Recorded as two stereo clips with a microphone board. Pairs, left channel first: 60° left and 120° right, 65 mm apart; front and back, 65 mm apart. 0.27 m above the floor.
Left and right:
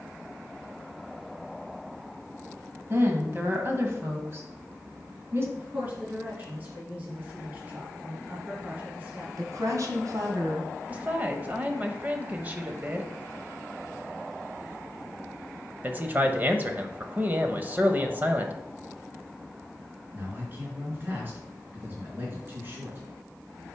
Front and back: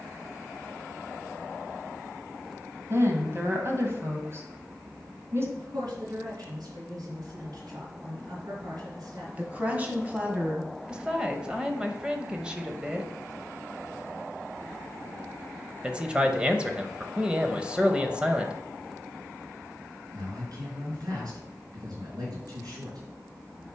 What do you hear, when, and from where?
2.9 s a woman speaking: 155° right, 1.9 m
5.6 s a woman speaking: 175° left, 3.5 m
9.4 s a woman speaking: 120° right, 2 m
10.9 s a woman speaking: 125° right, 1.0 m
15.8 s a man speaking: 125° right, 1.0 m
20.1 s a man speaking: straight behind, 4.5 m